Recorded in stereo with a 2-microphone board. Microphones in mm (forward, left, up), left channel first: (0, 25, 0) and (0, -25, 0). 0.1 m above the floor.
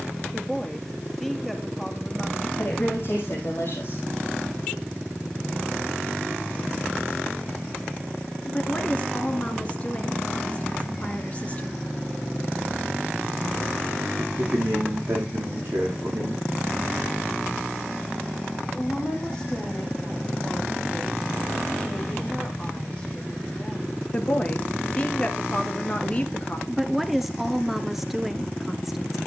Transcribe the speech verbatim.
Hey boy, Steve has a problem with my... And it really tasted delicious. But what is all Mom was doing? Inquired her sister. Cooking the invention and shared for him. The woman was standing at the her eyes the boy, seeing that the father would not leave the cottage. But what is all Mama's doing, Constance?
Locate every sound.
0.3 s a woman speaking: centre (ahead or behind), 2 m
2.6 s a woman speaking: 45° left (ahead or behind), 5.5 m
8.5 s a woman speaking: 25° left (ahead or behind), 1.9 m
14.2 s a man speaking: 45° right (ahead or behind), 7 m
18.7 s a woman speaking: 15° left (ahead or behind), 4 m
24.1 s a woman speaking: 25° left (ahead or behind), 1.6 m
26.7 s a woman speaking: 5° right (ahead or behind), 1.3 m